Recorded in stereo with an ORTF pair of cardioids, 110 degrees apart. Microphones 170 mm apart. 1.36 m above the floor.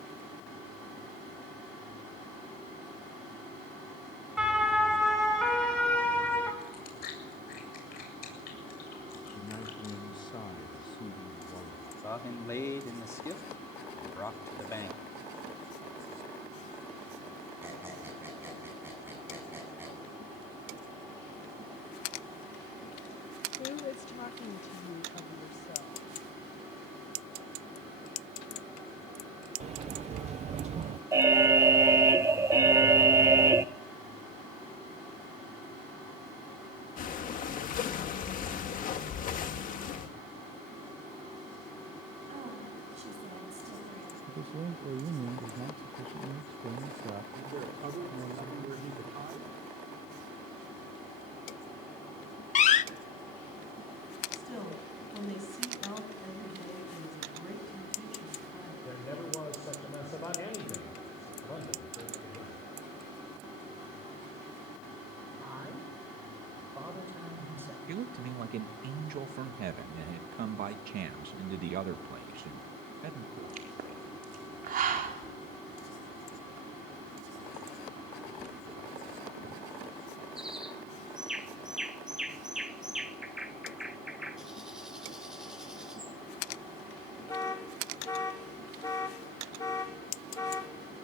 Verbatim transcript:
Saw him laid in the skiff and brought to the bank. Who is talking to you of yourself? Sufficient or union does not sufficiently explain itself. Is there a puzzle underneath the pie? Still, when they see Elf every day, there is a great temptation to find. There never was such a mess about anything. London, first of all. I? Father Time himself. He looked to me like an angel from heaven that had come by chance into the other place in Edinburgh.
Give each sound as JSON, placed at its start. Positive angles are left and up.
{"t": 4.4, "sound": "a siren", "azimuth_deg": -5, "distance_m": 7.0}
{"t": 6.6, "sound": "chewing", "azimuth_deg": 65, "distance_m": 7.5}
{"t": 9.3, "sound": "a man speaking", "azimuth_deg": 25, "distance_m": 1.9}
{"t": 12.0, "sound": "a man speaking", "azimuth_deg": 15, "distance_m": 2.5}
{"t": 17.6, "sound": "a squeak", "azimuth_deg": -15, "distance_m": 9.0}
{"t": 23.6, "sound": "a woman speaking", "azimuth_deg": 45, "distance_m": 1.1}
{"t": 29.6, "sound": "a sliding door", "azimuth_deg": -45, "distance_m": 0.6}
{"t": 31.1, "sound": "an alarm", "azimuth_deg": -15, "distance_m": 0.8}
{"t": 37.0, "sound": "breathing", "azimuth_deg": 55, "distance_m": 1.9}
{"t": 42.3, "sound": "a woman speaking", "azimuth_deg": -40, "distance_m": 9.0}
{"t": 44.3, "sound": "a man speaking", "azimuth_deg": -35, "distance_m": 0.8}
{"t": 47.3, "sound": "a man speaking", "azimuth_deg": -50, "distance_m": 4.0}
{"t": 52.5, "sound": "a door slam", "azimuth_deg": 45, "distance_m": 0.8}
{"t": 54.3, "sound": "a woman speaking", "azimuth_deg": 0, "distance_m": 9.0}
{"t": 58.9, "sound": "a man speaking", "azimuth_deg": 15, "distance_m": 5.5}
{"t": 65.4, "sound": "a man speaking", "azimuth_deg": -15, "distance_m": 7.5}
{"t": 67.9, "sound": "a man speaking", "azimuth_deg": -60, "distance_m": 1.5}
{"t": 73.4, "sound": "a pop", "azimuth_deg": -55, "distance_m": 4.5}
{"t": 80.4, "sound": "a bird", "azimuth_deg": -5, "distance_m": 1.6}
{"t": 87.3, "sound": "an alarm", "azimuth_deg": 20, "distance_m": 5.5}